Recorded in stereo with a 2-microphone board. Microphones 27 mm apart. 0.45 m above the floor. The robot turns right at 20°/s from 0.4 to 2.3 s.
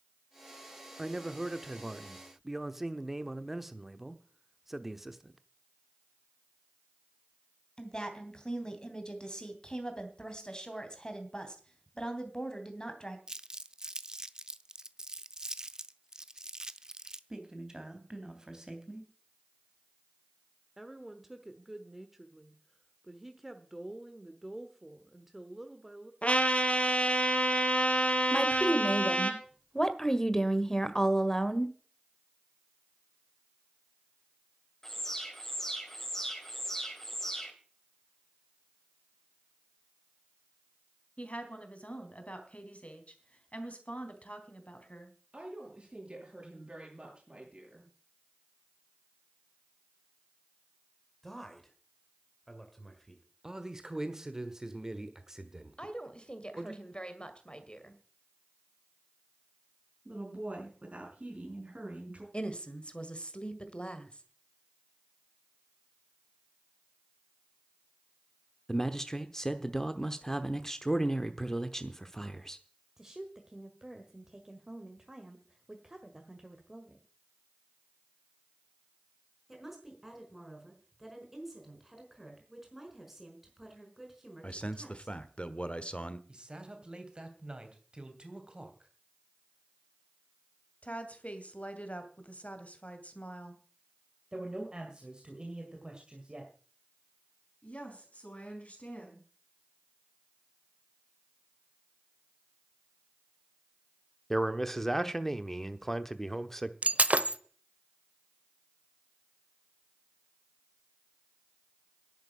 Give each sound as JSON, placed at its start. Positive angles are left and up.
{"t": 1.0, "sound": "a man speaking", "side_deg": -15, "distance_m": 1.0}
{"t": 7.8, "sound": "a woman speaking", "side_deg": 30, "distance_m": 3.0}
{"t": 13.3, "sound": "crumpling", "side_deg": -25, "distance_m": 0.7}
{"t": 17.3, "sound": "a man speaking", "side_deg": -25, "distance_m": 3.5}
{"t": 20.8, "sound": "a woman speaking", "side_deg": -10, "distance_m": 1.2}
{"t": 26.2, "sound": "a trumpet", "side_deg": 55, "distance_m": 1.5}
{"t": 28.3, "sound": "a woman speaking", "side_deg": 20, "distance_m": 1.5}
{"t": 34.8, "sound": "an alarm", "side_deg": 10, "distance_m": 2.5}
{"t": 41.2, "sound": "a woman speaking", "side_deg": 55, "distance_m": 3.0}
{"t": 45.3, "sound": "a woman speaking", "side_deg": -40, "distance_m": 7.0}
{"t": 51.2, "sound": "a man speaking", "side_deg": 5, "distance_m": 2.0}
{"t": 53.4, "sound": "a man speaking", "side_deg": -20, "distance_m": 1.2}
{"t": 55.8, "sound": "a woman speaking", "side_deg": 35, "distance_m": 2.0}
{"t": 60.0, "sound": "a woman speaking", "side_deg": -50, "distance_m": 5.5}
{"t": 62.3, "sound": "a woman speaking", "side_deg": 45, "distance_m": 1.7}
{"t": 68.7, "sound": "a man speaking", "side_deg": 20, "distance_m": 0.9}
{"t": 73.0, "sound": "a woman speaking", "side_deg": -25, "distance_m": 1.7}
{"t": 79.5, "sound": "a woman speaking", "side_deg": -10, "distance_m": 5.0}
{"t": 84.4, "sound": "a man speaking", "side_deg": 45, "distance_m": 1.1}
{"t": 86.3, "sound": "a man speaking", "side_deg": -35, "distance_m": 3.0}
{"t": 90.8, "sound": "a woman speaking", "side_deg": 60, "distance_m": 2.5}
{"t": 94.3, "sound": "a man speaking", "side_deg": -30, "distance_m": 2.5}
{"t": 97.6, "sound": "a woman speaking", "side_deg": 65, "distance_m": 5.0}
{"t": 104.3, "sound": "a man speaking", "side_deg": 15, "distance_m": 1.0}
{"t": 106.8, "sound": "breaking glass", "side_deg": -65, "distance_m": 0.7}